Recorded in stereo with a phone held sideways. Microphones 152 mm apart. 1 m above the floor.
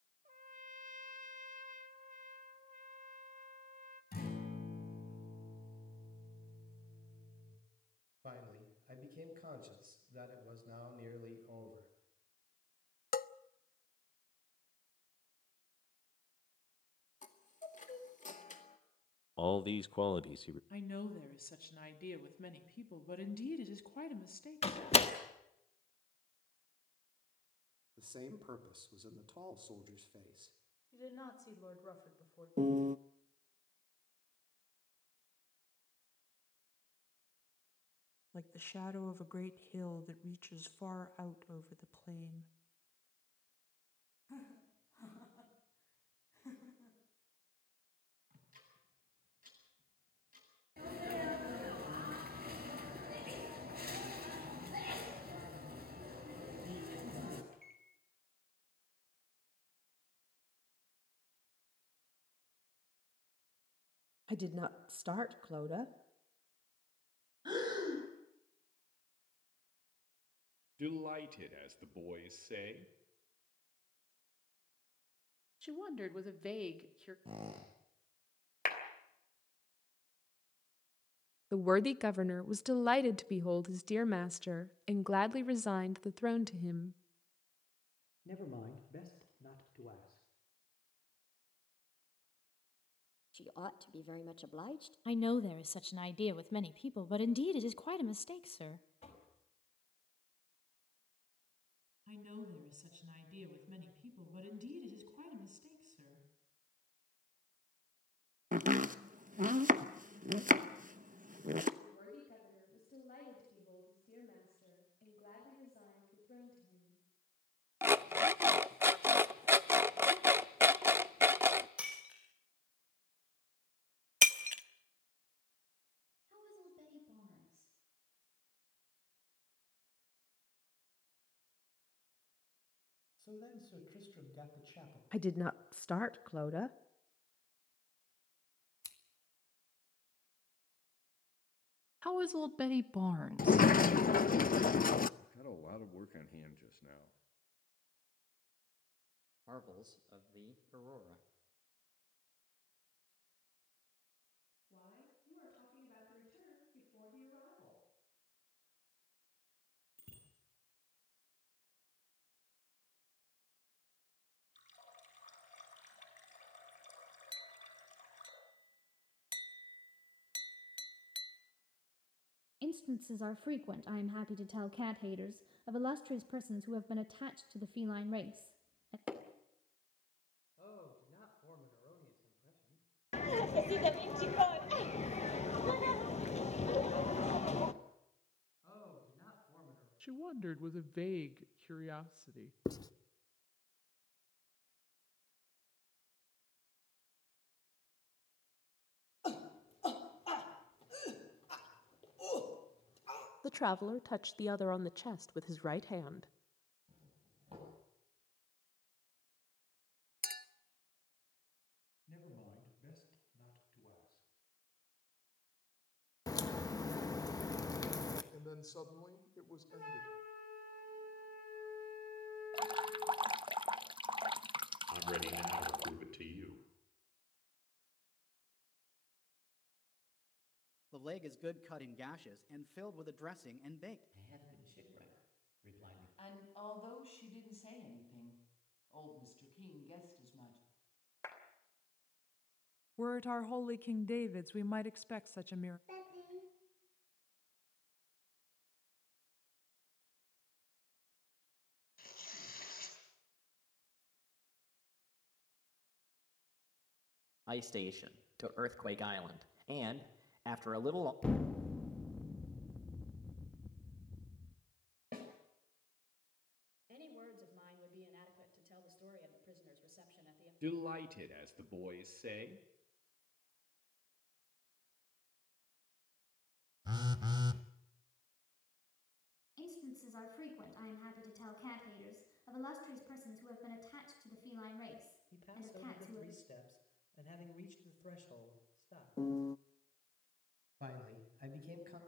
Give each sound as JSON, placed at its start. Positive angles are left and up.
{"t": 0.2, "sound": "a trumpet", "side_deg": -55, "distance_m": 1.4}
{"t": 4.1, "sound": "a guitar", "side_deg": 80, "distance_m": 9.0}
{"t": 8.2, "sound": "a man speaking", "side_deg": -70, "distance_m": 6.0}
{"t": 13.1, "sound": "a bell", "side_deg": 80, "distance_m": 0.5}
{"t": 17.2, "sound": "a chime", "side_deg": 55, "distance_m": 2.0}
{"t": 19.4, "sound": "a man speaking", "side_deg": 35, "distance_m": 0.6}
{"t": 20.7, "sound": "a woman speaking", "side_deg": 75, "distance_m": 2.5}
{"t": 24.6, "sound": "a door slam", "side_deg": 40, "distance_m": 1.5}
{"t": 28.0, "sound": "a man speaking", "side_deg": -30, "distance_m": 2.5}
{"t": 30.9, "sound": "a woman speaking", "side_deg": 20, "distance_m": 4.0}
{"t": 32.6, "sound": "a piano", "side_deg": -50, "distance_m": 0.6}
{"t": 38.3, "sound": "a woman speaking", "side_deg": 15, "distance_m": 1.3}
{"t": 44.3, "sound": "laughter", "side_deg": 20, "distance_m": 9.5}
{"t": 48.3, "sound": "ticking", "side_deg": -65, "distance_m": 9.0}
{"t": 50.8, "sound": "a sneeze", "side_deg": -85, "distance_m": 6.5}
{"t": 57.5, "sound": "a microwave", "side_deg": -75, "distance_m": 3.0}
{"t": 64.3, "sound": "a woman speaking", "side_deg": -35, "distance_m": 1.2}
{"t": 67.5, "sound": "breathing", "side_deg": -25, "distance_m": 5.0}
{"t": 70.8, "sound": "a man speaking", "side_deg": -65, "distance_m": 1.9}
{"t": 75.6, "sound": "a woman speaking", "side_deg": -5, "distance_m": 1.8}
{"t": 77.2, "sound": "a squeak", "side_deg": -35, "distance_m": 3.5}
{"t": 78.7, "sound": "a clap", "side_deg": 70, "distance_m": 3.0}
{"t": 81.5, "sound": "a woman speaking", "side_deg": 0, "distance_m": 0.6}
{"t": 88.2, "sound": "a man speaking", "side_deg": 75, "distance_m": 2.5}
{"t": 93.3, "sound": "a woman speaking", "side_deg": 35, "distance_m": 1.2}
{"t": 95.0, "sound": "a woman speaking", "side_deg": 40, "distance_m": 0.8}
{"t": 99.0, "sound": "knocking", "side_deg": 45, "distance_m": 5.0}
{"t": 102.1, "sound": "a woman speaking", "side_deg": -55, "distance_m": 7.0}
{"t": 108.5, "sound": "chopping", "side_deg": -60, "distance_m": 0.9}
{"t": 111.8, "sound": "a woman speaking", "side_deg": 75, "distance_m": 7.0}
{"t": 117.8, "sound": "an alarm clock", "side_deg": -15, "distance_m": 0.5}
{"t": 121.8, "sound": "breaking glass", "side_deg": -5, "distance_m": 4.5}
{"t": 124.2, "sound": "breaking glass", "side_deg": -55, "distance_m": 0.8}
{"t": 126.3, "sound": "a woman speaking", "side_deg": -50, "distance_m": 6.0}
{"t": 133.2, "sound": "a man speaking", "side_deg": 30, "distance_m": 5.5}
{"t": 135.1, "sound": "a woman speaking", "side_deg": 10, "distance_m": 0.5}
{"t": 138.8, "sound": "scissors", "side_deg": 20, "distance_m": 1.3}
{"t": 142.0, "sound": "a woman speaking", "side_deg": -10, "distance_m": 0.9}
{"t": 143.4, "sound": "a sliding door", "side_deg": 65, "distance_m": 0.5}
{"t": 145.2, "sound": "a man speaking", "side_deg": 70, "distance_m": 1.3}
{"t": 149.5, "sound": "a man speaking", "side_deg": -25, "distance_m": 1.7}
{"t": 154.7, "sound": "a woman speaking", "side_deg": 70, "distance_m": 9.0}
{"t": 160.0, "sound": "a bicycle bell", "side_deg": 85, "distance_m": 8.0}
{"t": 164.6, "sound": "a running tap", "side_deg": 55, "distance_m": 6.5}
{"t": 167.3, "sound": "a clink", "side_deg": -30, "distance_m": 0.8}
{"t": 172.6, "sound": "a woman speaking", "side_deg": -35, "distance_m": 0.8}
{"t": 179.1, "sound": "hammering", "side_deg": -10, "distance_m": 2.0}
{"t": 180.6, "sound": "a man speaking", "side_deg": 75, "distance_m": 3.0}
{"t": 183.1, "sound": "laughter", "side_deg": 45, "distance_m": 1.2}
{"t": 188.6, "sound": "a man speaking", "side_deg": 20, "distance_m": 9.5}
{"t": 190.0, "sound": "a woman speaking", "side_deg": -5, "distance_m": 0.6}
{"t": 192.7, "sound": "writing", "side_deg": 25, "distance_m": 0.6}
{"t": 199.2, "sound": "a shout", "side_deg": 40, "distance_m": 3.5}
{"t": 203.4, "sound": "a woman speaking", "side_deg": 25, "distance_m": 0.6}
{"t": 206.9, "sound": "a doorbell", "side_deg": -40, "distance_m": 9.0}
{"t": 210.2, "sound": "a clink", "side_deg": -75, "distance_m": 0.7}
{"t": 212.1, "sound": "a man speaking", "side_deg": 80, "distance_m": 7.5}
{"t": 216.3, "sound": "a crack", "side_deg": 25, "distance_m": 1.3}
{"t": 218.3, "sound": "a woman speaking", "side_deg": 25, "distance_m": 3.0}
{"t": 219.7, "sound": "a flute", "side_deg": -60, "distance_m": 6.0}
{"t": 222.5, "sound": "dripping", "side_deg": -35, "distance_m": 0.5}
{"t": 224.9, "sound": "a man speaking", "side_deg": -80, "distance_m": 3.5}
{"t": 230.9, "sound": "a man speaking", "side_deg": 0, "distance_m": 0.9}
{"t": 234.1, "sound": "a man speaking", "side_deg": -65, "distance_m": 7.5}
{"t": 236.2, "sound": "a woman speaking", "side_deg": 40, "distance_m": 6.5}
{"t": 241.2, "sound": "a clap", "side_deg": 20, "distance_m": 3.5}
{"t": 243.0, "sound": "a woman speaking", "side_deg": 15, "distance_m": 0.7}
{"t": 245.9, "sound": "a child speaking", "side_deg": -60, "distance_m": 3.0}
{"t": 252.0, "sound": "tearing paper", "side_deg": 75, "distance_m": 4.5}
{"t": 257.5, "sound": "a man speaking", "side_deg": -25, "distance_m": 1.4}
{"t": 261.2, "sound": "an explosion", "side_deg": 5, "distance_m": 1.6}
{"t": 265.1, "sound": "a snare drum", "side_deg": -70, "distance_m": 5.5}
{"t": 266.9, "sound": "a woman speaking", "side_deg": -75, "distance_m": 6.0}
{"t": 270.6, "sound": "a man speaking", "side_deg": -75, "distance_m": 1.5}
{"t": 276.9, "sound": "a phone buzzing", "side_deg": -30, "distance_m": 0.9}
{"t": 279.6, "sound": "a woman speaking", "side_deg": 25, "distance_m": 7.5}
{"t": 285.3, "sound": "a man speaking", "side_deg": 55, "distance_m": 5.5}
{"t": 289.2, "sound": "a piano", "side_deg": 20, "distance_m": 0.5}
{"t": 290.8, "sound": "a man speaking", "side_deg": -75, "distance_m": 6.5}